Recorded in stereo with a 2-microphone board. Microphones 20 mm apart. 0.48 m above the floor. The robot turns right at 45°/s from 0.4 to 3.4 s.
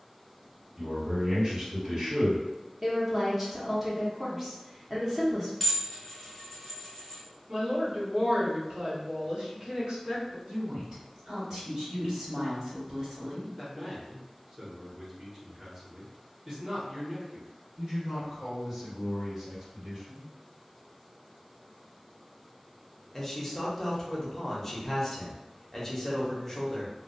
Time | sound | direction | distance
0.8 | a man speaking | 165° right | 1.6 m
2.8 | a woman speaking | 20° right (ahead or behind) | 0.7 m
5.6 | dishes clattering | 10° left (ahead or behind) | 1.0 m
7.5 | a woman speaking | 45° right (ahead or behind) | 1.2 m
10.5 | a woman speaking | 35° right (ahead or behind) | 1.5 m
13.6 | a man speaking | 25° right (ahead or behind) | 0.9 m
17.8 | a man speaking | 15° right (ahead or behind) | 1.5 m
23.1 | a man speaking | 20° left (ahead or behind) | 0.7 m